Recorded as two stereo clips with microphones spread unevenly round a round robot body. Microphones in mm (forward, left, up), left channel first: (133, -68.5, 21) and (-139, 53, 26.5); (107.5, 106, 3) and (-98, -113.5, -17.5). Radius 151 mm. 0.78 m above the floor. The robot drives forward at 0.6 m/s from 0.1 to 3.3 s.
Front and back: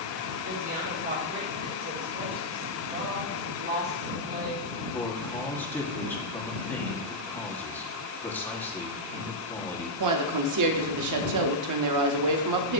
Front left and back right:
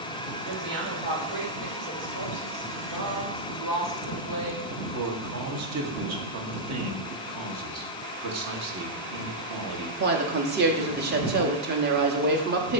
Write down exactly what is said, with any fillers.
Well, cause differs from a thing it causes, precisely inequality. Why the concierge at the chateau would turn their eyes away from a picture.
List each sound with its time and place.
0.5 s a woman speaking: 165° right, 3 m; by 4.7 s 170° right, 4.5 m
4.9 s a man speaking: 105° right, 1.5 m
10.0 s a woman speaking: 175° left, 1.1 m